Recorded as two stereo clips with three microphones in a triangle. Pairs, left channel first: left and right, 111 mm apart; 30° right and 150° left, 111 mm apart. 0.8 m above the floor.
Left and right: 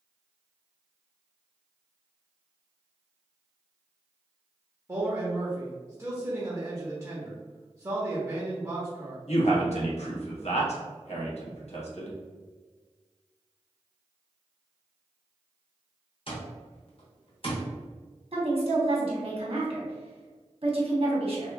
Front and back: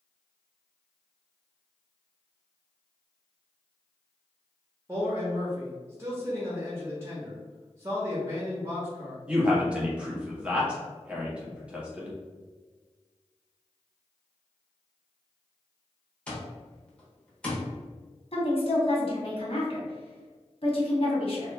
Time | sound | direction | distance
4.9 | a man speaking | 145° right | 0.8 m
9.3 | a man speaking | 70° left | 1.0 m
16.3 | an alarm clock | 50° left | 0.9 m
18.3 | a woman speaking | 60° right | 1.2 m